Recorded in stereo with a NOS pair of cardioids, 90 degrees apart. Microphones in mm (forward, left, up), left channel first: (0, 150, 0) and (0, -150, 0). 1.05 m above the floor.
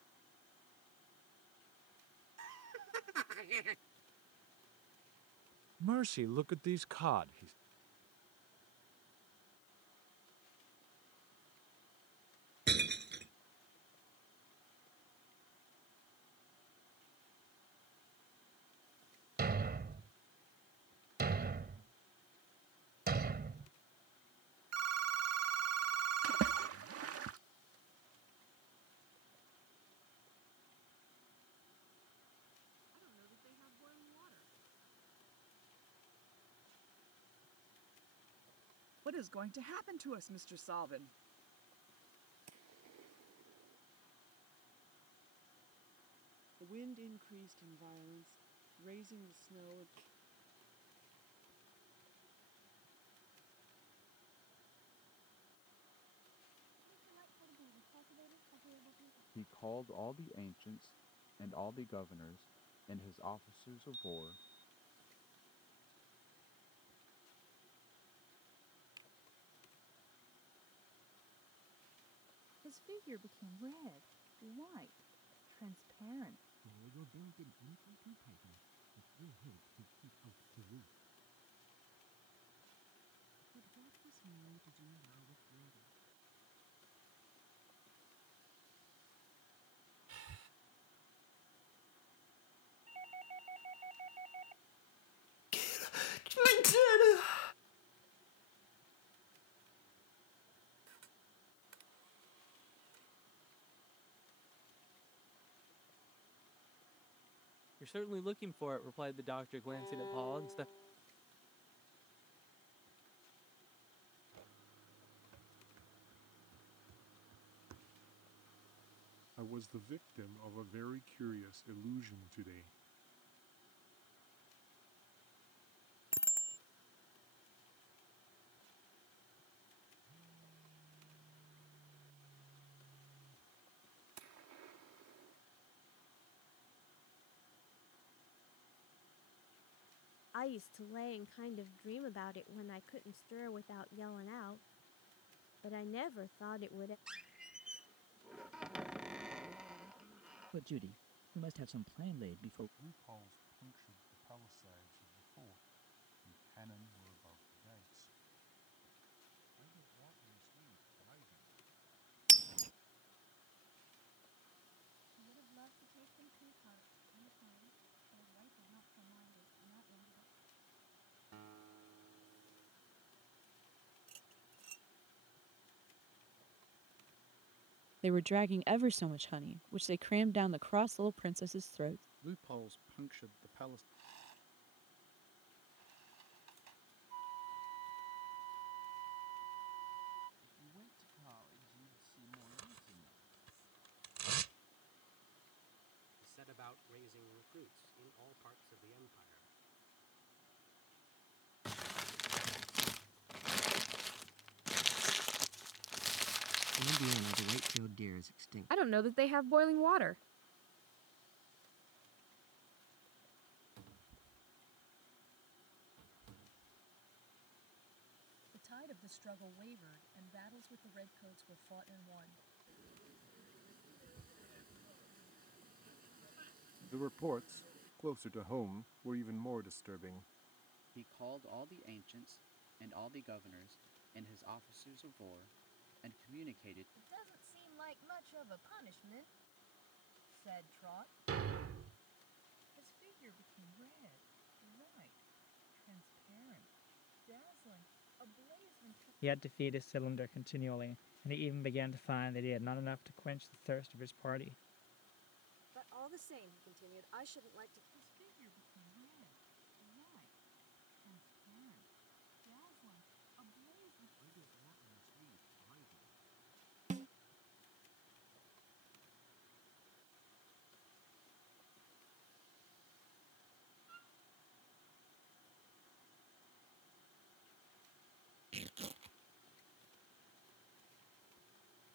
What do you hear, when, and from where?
2.4 s laughter: 55° right
5.8 s a man speaking: 60° right
12.7 s breaking glass: 35° right
19.4 s a thud: 30° right
24.7 s a phone ringing: 60° right
26.2 s a splash: 50° right
32.9 s a woman speaking: 70° right
39.0 s a woman speaking: 50° right
42.5 s a gunshot: 60° right
46.6 s a woman speaking: 25° right
50.0 s a snare drum: 60° right
56.9 s a woman speaking: 55° right
59.4 s a man speaking: 15° left
63.9 s a chime: 25° right
69.0 s a finger snap: 15° right
72.6 s a woman speaking: 10° right
76.6 s a man speaking: 65° right
83.5 s a woman speaking: 40° right
90.1 s breathing: 50° right
92.9 s a doorbell: 25° right
95.5 s a sneeze: 60° left
100.9 s a camera shutter: 60° right
107.8 s a man speaking: straight ahead
109.7 s a violin: 15° left
114.3 s footsteps: 65° right
119.4 s a man speaking: 60° right
126.1 s a bicycle bell: 10° right
130.0 s a phone buzzing: 30° right
134.2 s a gunshot: 65° right
140.3 s a woman speaking: 50° left
147.1 s a squeak: 5° right
150.5 s a man speaking: 50° right
152.8 s a man speaking: 10° right
159.6 s a man speaking: 60° right
162.3 s breaking glass: 25° right
165.2 s a woman speaking: 65° right
171.3 s a guitar: 60° right
174.1 s cutlery clinking: 60° right
178.0 s a woman speaking: 20° right
182.2 s a man speaking: 45° right
183.9 s a rattle: 65° right
187.1 s a flute: 65° right
190.4 s a woman speaking: 15° right
192.3 s tearing paper: 65° right
196.2 s a man speaking: 70° right
201.7 s crumpling: straight ahead
206.8 s a man speaking: 55° right
208.7 s a woman speaking: 55° right
213.8 s a cupboard door: 65° right
218.5 s a woman speaking: 35° right
222.7 s frying: 30° right
226.9 s a man speaking: 10° right
230.9 s a man speaking: 30° right
236.9 s a woman speaking: 60° right
241.3 s a thud: 50° right
242.8 s a woman speaking: 35° right
249.2 s a man speaking: 35° left
255.8 s a woman speaking: 50° right
257.9 s a woman speaking: 70° right
264.2 s a man speaking: 60° right
266.9 s a snare drum: 25° right
273.9 s a violin: 55° right
278.5 s tearing paper: 20° right